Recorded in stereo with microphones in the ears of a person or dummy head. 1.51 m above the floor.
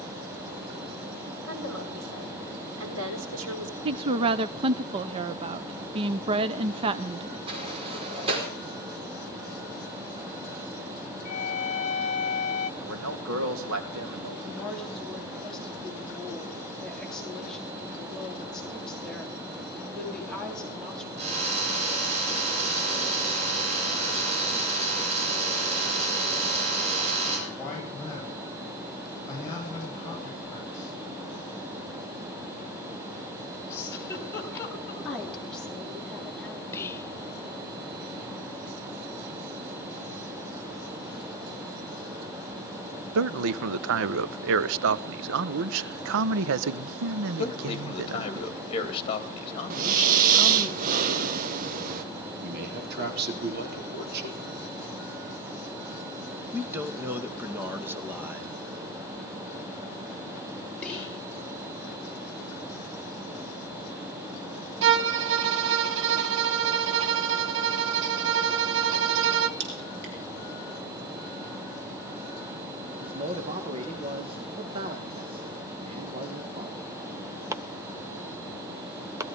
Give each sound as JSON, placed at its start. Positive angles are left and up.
{"t": 1.5, "sound": "a woman speaking", "side_deg": -85, "distance_m": 4.0}
{"t": 3.9, "sound": "a woman speaking", "side_deg": -25, "distance_m": 0.5}
{"t": 7.5, "sound": "a sliding door", "side_deg": -35, "distance_m": 4.5}
{"t": 11.2, "sound": "a violin", "side_deg": 40, "distance_m": 1.1}
{"t": 12.8, "sound": "a man speaking", "side_deg": -80, "distance_m": 3.0}
{"t": 14.5, "sound": "a woman speaking", "side_deg": 0, "distance_m": 3.0}
{"t": 21.2, "sound": "a drill", "side_deg": -40, "distance_m": 8.0}
{"t": 27.5, "sound": "a man speaking", "side_deg": 10, "distance_m": 9.5}
{"t": 33.7, "sound": "a giggle", "side_deg": 15, "distance_m": 3.5}
{"t": 35.0, "sound": "a woman speaking", "side_deg": 0, "distance_m": 4.0}
{"t": 36.7, "sound": "whispering", "side_deg": 10, "distance_m": 0.8}
{"t": 43.1, "sound": "a man speaking", "side_deg": -65, "distance_m": 0.7}
{"t": 47.4, "sound": "a man speaking", "side_deg": 30, "distance_m": 2.5}
{"t": 49.7, "sound": "breathing", "side_deg": -50, "distance_m": 1.2}
{"t": 52.4, "sound": "a man speaking", "side_deg": -60, "distance_m": 4.0}
{"t": 56.5, "sound": "a man speaking", "side_deg": -15, "distance_m": 2.0}
{"t": 60.8, "sound": "whispering", "side_deg": 5, "distance_m": 3.0}
{"t": 64.8, "sound": "a violin", "side_deg": -70, "distance_m": 1.2}
{"t": 69.6, "sound": "a crack", "side_deg": -65, "distance_m": 4.5}
{"t": 73.0, "sound": "a man speaking", "side_deg": -35, "distance_m": 1.8}
{"t": 77.5, "sound": "chopping", "side_deg": -10, "distance_m": 0.5}